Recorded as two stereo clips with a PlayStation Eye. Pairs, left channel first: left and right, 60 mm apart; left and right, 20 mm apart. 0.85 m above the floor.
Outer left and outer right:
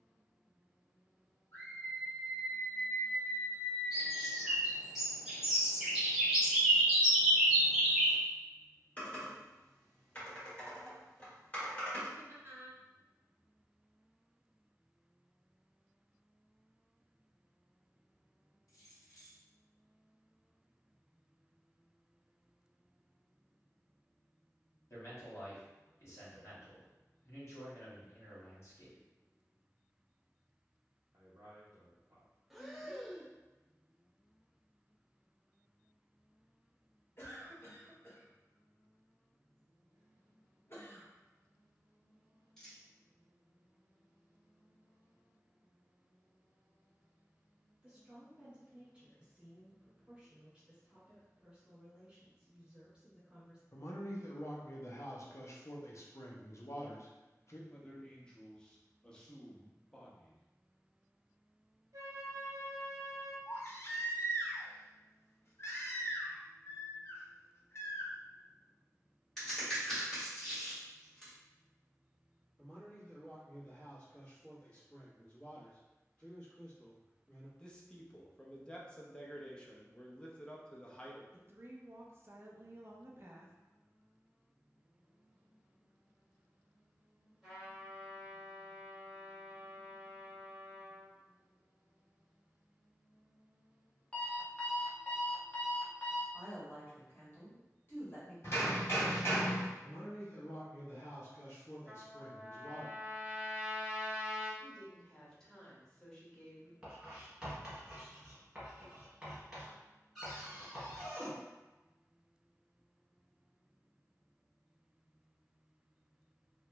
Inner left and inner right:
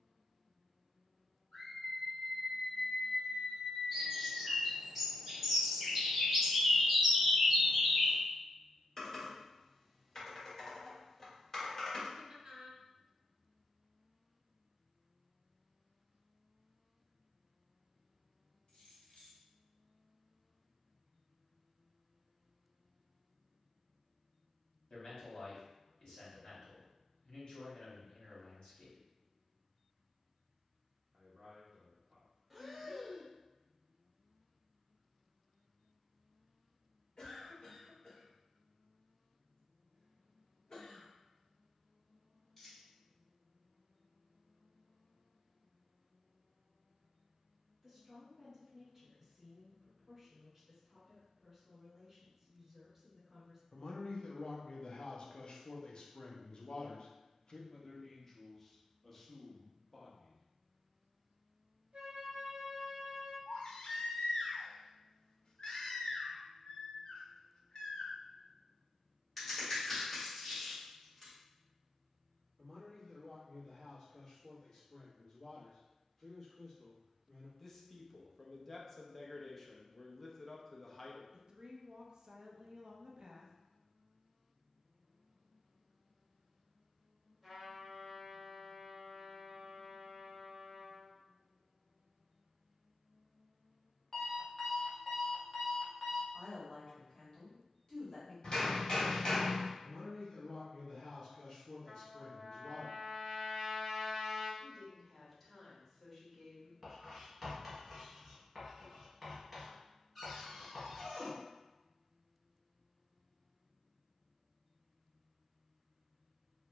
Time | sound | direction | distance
1.5 | a scream | 30° left (ahead or behind) | 1.6 m
3.9 | a bird | 10° right (ahead or behind) | 1.4 m
9.0 | typing on a keyboard | 30° left (ahead or behind) | 1.6 m
12.2 | laughter | 40° right (ahead or behind) | 0.7 m
18.7 | keys jangling | 65° left (ahead or behind) | 0.9 m
24.9 | a man speaking | 50° left (ahead or behind) | 1.5 m
31.1 | a man speaking | 55° right (ahead or behind) | 0.7 m
32.5 | breathing | 5° right (ahead or behind) | 0.6 m
37.2 | a cough | 40° left (ahead or behind) | 1.4 m
42.6 | a dropped coin | 10° left (ahead or behind) | 1.3 m
47.8 | a woman speaking | 15° right (ahead or behind) | 1.7 m
53.7 | a man speaking | 50° left (ahead or behind) | 0.6 m
57.7 | a man speaking | 15° left (ahead or behind) | 0.7 m
61.9 | a flute | 60° right (ahead or behind) | 0.6 m
63.5 | a baby crying | 45° left (ahead or behind) | 0.6 m
69.4 | a crack | 5° left (ahead or behind) | 1.6 m
72.6 | a man speaking | 20° left (ahead or behind) | 1.3 m
77.6 | a man speaking | 15° left (ahead or behind) | 0.6 m
81.3 | a woman speaking | 40° right (ahead or behind) | 0.5 m
87.4 | a trumpet | 5° right (ahead or behind) | 1.7 m
94.1 | an alarm clock | 20° left (ahead or behind) | 0.5 m
96.3 | a woman speaking | 35° left (ahead or behind) | 1.7 m
98.4 | hammering | 45° left (ahead or behind) | 1.6 m
99.8 | a man speaking | 45° left (ahead or behind) | 2.0 m
101.9 | a trumpet | 25° right (ahead or behind) | 1.3 m
104.6 | a woman speaking | 10° left (ahead or behind) | 1.1 m
106.8 | writing | 10° right (ahead or behind) | 1.7 m
110.2 | a cupboard door | centre (ahead or behind) | 1.3 m